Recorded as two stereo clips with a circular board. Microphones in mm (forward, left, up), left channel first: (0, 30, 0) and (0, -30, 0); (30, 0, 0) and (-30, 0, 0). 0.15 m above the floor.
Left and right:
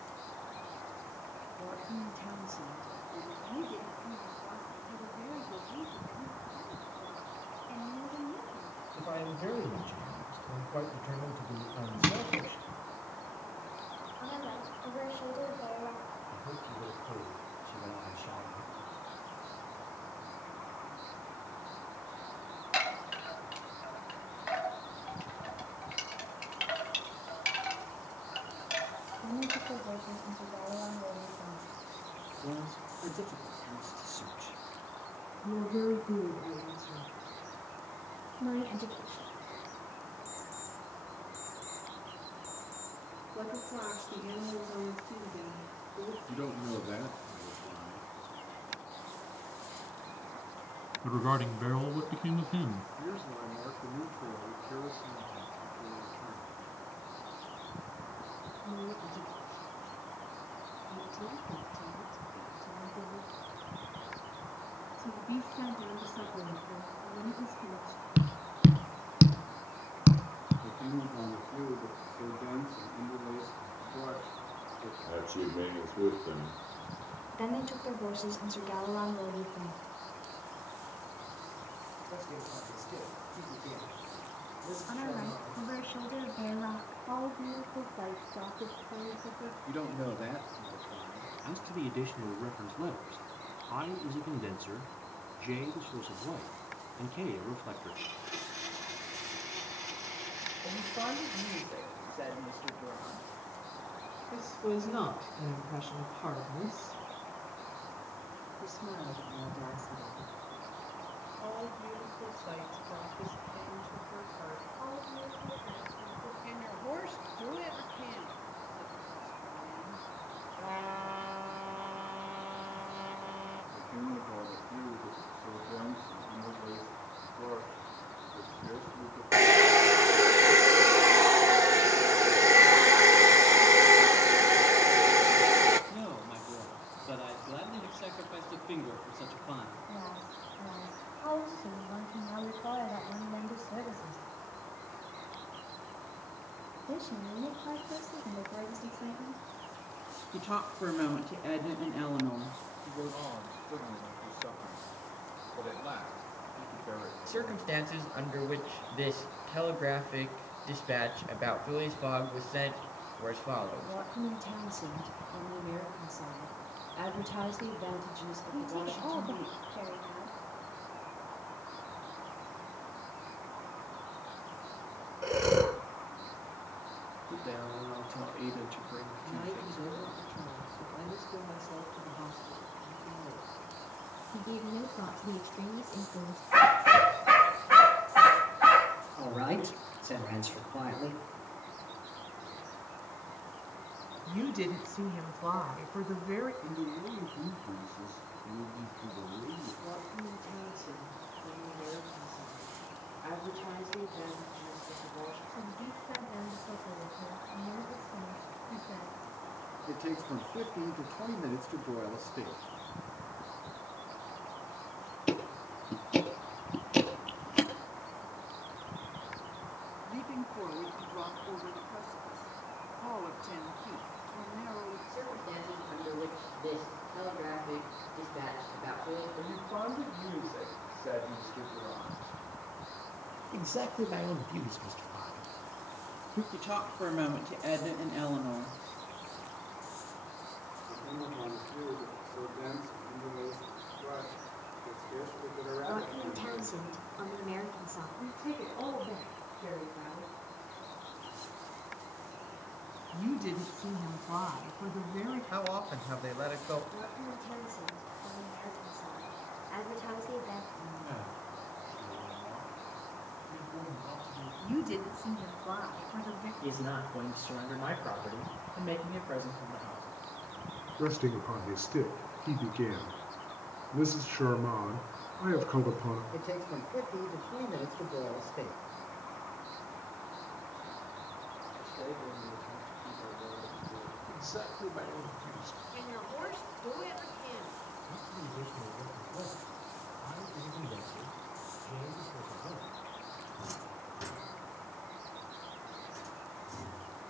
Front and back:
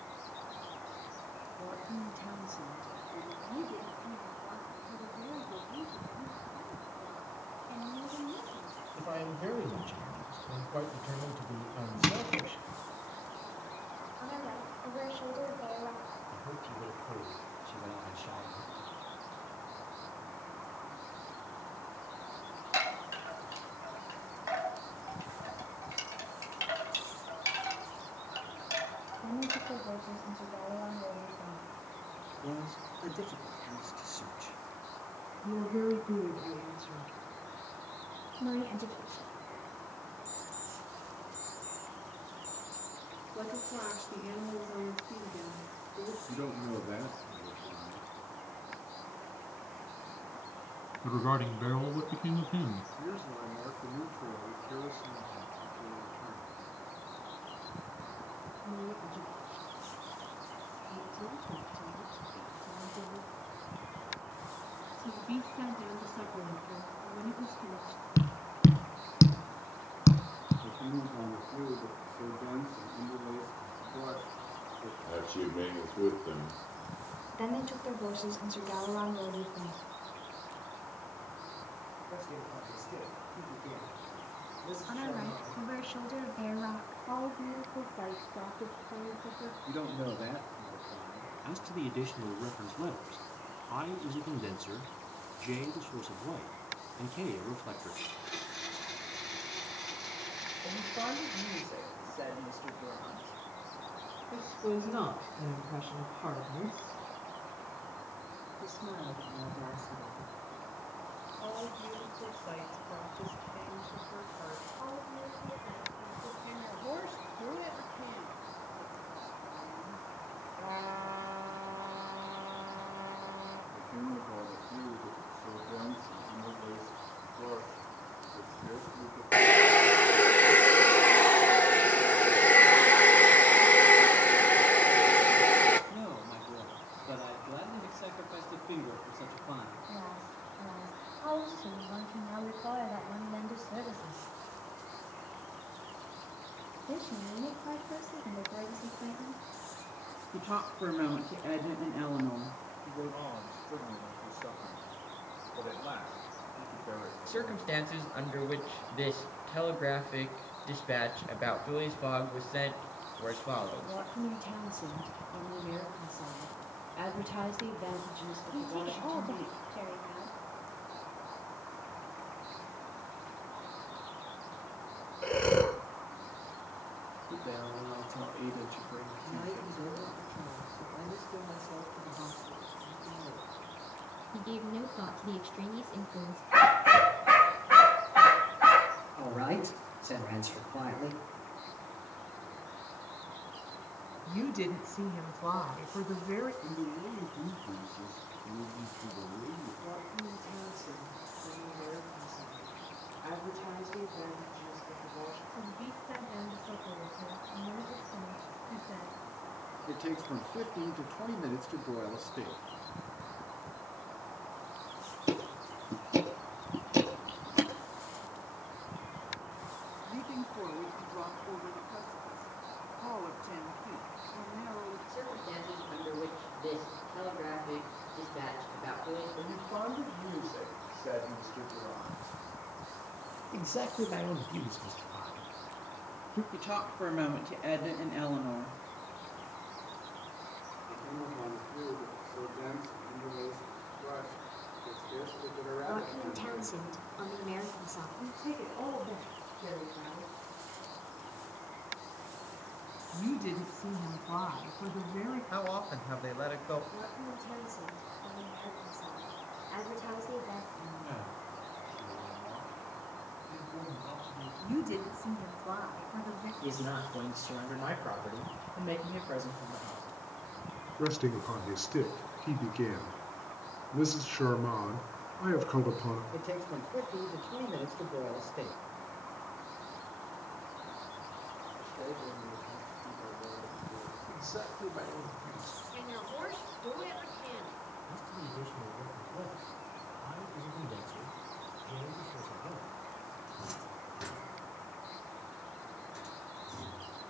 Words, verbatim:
Gordon Townsend, and you didn't even start until the very beginning of your childhood, and near the middle. If I am very much amused, and quite determined to be unselfish, On her right, over her shoulder, very rough. I hoped you would approve, she went on shyly. Gordon took their voices into very long radio silence. It was a difficult task to search. You are very good, I answered. Marie entered the bookshop. Like a flash, the animal was on its feet again. Oops. You don't know that, I replied. But regarding Beryl, what became of him? Here's why I marked the new trail with kerosene taps before returning. Marie entered the bookshop. eighteen fifty-eight, eighteen delivered. So the beast sat down to supper with her, and when it was finished, taking them on a few that were so dense and interlaced with the brush that had she made us with them. Then they took their horses, and Sir Galaron rode with them. Let's get quietly still to begin. Missus On our right, over her shoulder, a bare rock. All beautiful sights dot this tiny clipper. You don't know that, I replied. As to the additional reference letters, I is a condenser, J the source of light, and K a reflector. Are you fond of music? Said Mister Durant. This was not an impression of hardness. He smiled with an audacity. All beautiful sights brought this pang to her heart. All beautiful sights brought this. Can your horse do it or can't he? This thoughtful man. Taking upon a few that were so dense and interlaced with the brush that scarcely the No, my boy, but I'd gladly have sacrificed a finger for such a find. Alas, alas, how soon one can now require that money lender's services. Did she mean it? Cried Percy in the greatest excitement. He talked for a moment to Edna and Eleanor. He rode on, struggling with his suffering, but at last he could bear it no Circumstances longer. Under which this telegraphic dispatch about Phileas Fogg was sent were as follows. Wharton and Townsend, on the American side, advertised the advantages of we the Washington... We take it all back, Cherry vowed. Sit down and I'll tell Ada to bring a few Tonight things he does not return, so I must go myself to the hospital. You can wait. He gave no thought to the extraneous influence. All right, said Ransford quietly. You didn't see him fly for the very... And the way it increases will be through the radio. Wharton and Townsend, on the American side, advertised the advantages of the Washington... So the beast sat down to supper with her, and when it was finished, he said... It takes from fifteen to twenty minutes to broil a steak. Leaping forward, he dropped over the precipice, a fall of ten feet, to a narrow... Circumstances under which this telegraphic dispatch about Phileas... Are you fond of music? Said Mister Durant. Exactly my own views, Mister Potter. He talked for a moment to Edna and Eleanor. Picking up on a few that were so dense and interlaced with the brush that scarcely fit a rabbit. Wharton and Townsend, on the American side. We take it all back, Cherry vowed. You didn't see him fly for the very... How often have they let it go? Wharton and Townsend, on the American side, advertised the event... You have, Cherry remarked. I think Gordon ought to be... You didn't see him fly for the very... He is not going to surrender my property and make me a present of the house. Resting upon his stick, he began. Missus Sherman, I have called upon... It takes from fifteen to twenty minutes to broil a steak. A staggeringly attempt to keep our royalty good. Exactly my own views. Can your horse do it or can he? As to the additional reference letters, I is a condenser, J the source of light.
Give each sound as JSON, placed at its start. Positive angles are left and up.
{"t": 1.6, "sound": "a woman speaking", "azimuth_deg": -150, "distance_m": 2.0}
{"t": 3.4, "sound": "a woman speaking", "azimuth_deg": 170, "distance_m": 3.0}
{"t": 8.9, "sound": "a man speaking", "azimuth_deg": 140, "distance_m": 4.5}
{"t": 12.0, "sound": "crushing", "azimuth_deg": -95, "distance_m": 1.8}
{"t": 14.2, "sound": "a woman speaking", "azimuth_deg": 140, "distance_m": 6.0}
{"t": 16.3, "sound": "a man speaking", "azimuth_deg": 140, "distance_m": 5.0}
{"t": 22.7, "sound": "a chime", "azimuth_deg": -165, "distance_m": 3.0}
{"t": 29.2, "sound": "a woman speaking", "azimuth_deg": -115, "distance_m": 4.5}
{"t": 32.4, "sound": "a man speaking", "azimuth_deg": -100, "distance_m": 2.0}
{"t": 35.4, "sound": "a woman speaking", "azimuth_deg": 125, "distance_m": 4.5}
{"t": 38.4, "sound": "a woman speaking", "azimuth_deg": -135, "distance_m": 3.5}
{"t": 40.2, "sound": "an alarm clock", "azimuth_deg": -55, "distance_m": 4.5}
{"t": 43.4, "sound": "a woman speaking", "azimuth_deg": -95, "distance_m": 3.0}
{"t": 46.3, "sound": "a man speaking", "azimuth_deg": 175, "distance_m": 1.4}
{"t": 51.0, "sound": "a man speaking", "azimuth_deg": -5, "distance_m": 1.1}
{"t": 53.0, "sound": "a man speaking", "azimuth_deg": -140, "distance_m": 1.7}
{"t": 58.6, "sound": "a woman speaking", "azimuth_deg": 125, "distance_m": 5.0}
{"t": 65.0, "sound": "a woman speaking", "azimuth_deg": 125, "distance_m": 5.0}
{"t": 68.2, "sound": "tapping", "azimuth_deg": -30, "distance_m": 1.1}
{"t": 70.6, "sound": "a man speaking", "azimuth_deg": 165, "distance_m": 3.0}
{"t": 75.1, "sound": "a man speaking", "azimuth_deg": -55, "distance_m": 6.5}
{"t": 77.4, "sound": "a woman speaking", "azimuth_deg": 140, "distance_m": 1.6}
{"t": 82.1, "sound": "a man speaking", "azimuth_deg": -115, "distance_m": 9.5}
{"t": 84.9, "sound": "a woman speaking", "azimuth_deg": 115, "distance_m": 1.7}
{"t": 87.1, "sound": "a woman speaking", "azimuth_deg": -50, "distance_m": 4.0}
{"t": 89.7, "sound": "a man speaking", "azimuth_deg": -160, "distance_m": 2.0}
{"t": 91.4, "sound": "a man speaking", "azimuth_deg": -110, "distance_m": 1.2}
{"t": 98.0, "sound": "a blender", "azimuth_deg": -95, "distance_m": 2.5}
{"t": 100.6, "sound": "a woman speaking", "azimuth_deg": -145, "distance_m": 3.5}
{"t": 104.3, "sound": "a woman speaking", "azimuth_deg": 165, "distance_m": 1.7}
{"t": 108.6, "sound": "a woman speaking", "azimuth_deg": 170, "distance_m": 7.5}
{"t": 111.4, "sound": "a woman speaking", "azimuth_deg": -70, "distance_m": 3.0}
{"t": 114.8, "sound": "a woman speaking", "azimuth_deg": -130, "distance_m": 9.5}
{"t": 116.4, "sound": "a woman speaking", "azimuth_deg": 180, "distance_m": 2.5}
{"t": 120.6, "sound": "a trumpet", "azimuth_deg": -150, "distance_m": 1.0}
{"t": 123.7, "sound": "a man speaking", "azimuth_deg": -155, "distance_m": 7.0}
{"t": 129.3, "sound": "a hair dryer", "azimuth_deg": -60, "distance_m": 0.8}
{"t": 135.9, "sound": "a man speaking", "azimuth_deg": 175, "distance_m": 3.0}
{"t": 139.9, "sound": "a woman speaking", "azimuth_deg": 140, "distance_m": 6.0}
{"t": 146.9, "sound": "a woman speaking", "azimuth_deg": -115, "distance_m": 5.0}
{"t": 150.3, "sound": "a woman speaking", "azimuth_deg": 175, "distance_m": 1.4}
{"t": 152.8, "sound": "a man speaking", "azimuth_deg": -140, "distance_m": 4.0}
{"t": 157.3, "sound": "a man speaking", "azimuth_deg": -60, "distance_m": 1.8}
{"t": 163.9, "sound": "a woman speaking", "azimuth_deg": -115, "distance_m": 4.0}
{"t": 168.5, "sound": "a woman speaking", "azimuth_deg": -110, "distance_m": 3.5}
{"t": 175.2, "sound": "breathing", "azimuth_deg": -65, "distance_m": 1.6}
{"t": 177.3, "sound": "a man speaking", "azimuth_deg": -160, "distance_m": 2.5}
{"t": 179.2, "sound": "a woman speaking", "azimuth_deg": 170, "distance_m": 5.5}
{"t": 184.3, "sound": "a woman speaking", "azimuth_deg": 120, "distance_m": 4.5}
{"t": 186.5, "sound": "a dog barking", "azimuth_deg": -125, "distance_m": 5.5}
{"t": 189.2, "sound": "a man speaking", "azimuth_deg": -130, "distance_m": 4.0}
{"t": 194.3, "sound": "a woman speaking", "azimuth_deg": -55, "distance_m": 1.3}
{"t": 196.6, "sound": "a man speaking", "azimuth_deg": -60, "distance_m": 4.0}
{"t": 199.8, "sound": "a woman speaking", "azimuth_deg": -160, "distance_m": 8.0}
{"t": 205.5, "sound": "a woman speaking", "azimuth_deg": 125, "distance_m": 1.7}
{"t": 209.9, "sound": "a man speaking", "azimuth_deg": -100, "distance_m": 1.5}
{"t": 215.3, "sound": "ticking", "azimuth_deg": 165, "distance_m": 1.5}
{"t": 220.1, "sound": "a woman speaking", "azimuth_deg": -165, "distance_m": 1.1}
{"t": 225.1, "sound": "a man speaking", "azimuth_deg": -85, "distance_m": 5.5}
{"t": 229.3, "sound": "a woman speaking", "azimuth_deg": -135, "distance_m": 6.0}
{"t": 233.5, "sound": "a man speaking", "azimuth_deg": -50, "distance_m": 4.0}
{"t": 236.5, "sound": "a woman speaking", "azimuth_deg": -110, "distance_m": 3.0}
{"t": 240.9, "sound": "a man speaking", "azimuth_deg": -100, "distance_m": 8.5}
{"t": 245.9, "sound": "a woman speaking", "azimuth_deg": -80, "distance_m": 1.7}
{"t": 248.2, "sound": "a woman speaking", "azimuth_deg": -150, "distance_m": 8.0}
{"t": 253.1, "sound": "a woman speaking", "azimuth_deg": -45, "distance_m": 1.9}
{"t": 255.5, "sound": "a man speaking", "azimuth_deg": -55, "distance_m": 1.6}
{"t": 256.9, "sound": "a woman speaking", "azimuth_deg": -160, "distance_m": 8.0}
{"t": 260.8, "sound": "a man speaking", "azimuth_deg": -105, "distance_m": 5.0}
{"t": 264.6, "sound": "a woman speaking", "azimuth_deg": -165, "distance_m": 2.5}
{"t": 266.6, "sound": "a man speaking", "azimuth_deg": -140, "distance_m": 5.5}
{"t": 271.0, "sound": "a man speaking", "azimuth_deg": -90, "distance_m": 1.4}
{"t": 276.3, "sound": "a man speaking", "azimuth_deg": 145, "distance_m": 3.0}
{"t": 281.8, "sound": "a man speaking", "azimuth_deg": -170, "distance_m": 7.0}
{"t": 284.3, "sound": "a man speaking", "azimuth_deg": 175, "distance_m": 7.5}
{"t": 285.9, "sound": "a woman speaking", "azimuth_deg": 140, "distance_m": 2.0}
{"t": 288.1, "sound": "a man speaking", "azimuth_deg": 150, "distance_m": 5.0}
{"t": 293.5, "sound": "a cupboard door", "azimuth_deg": -100, "distance_m": 3.0}